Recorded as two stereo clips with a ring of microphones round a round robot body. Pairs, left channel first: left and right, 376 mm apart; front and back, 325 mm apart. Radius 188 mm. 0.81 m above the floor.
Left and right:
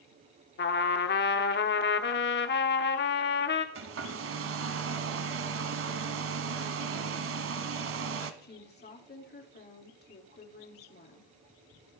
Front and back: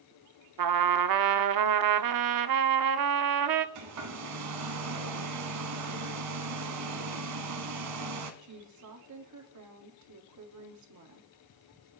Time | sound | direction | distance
0.6 | a trumpet | 155° left | 0.9 m
3.8 | a hair dryer | 140° right | 1.1 m
8.4 | a woman speaking | 155° left | 2 m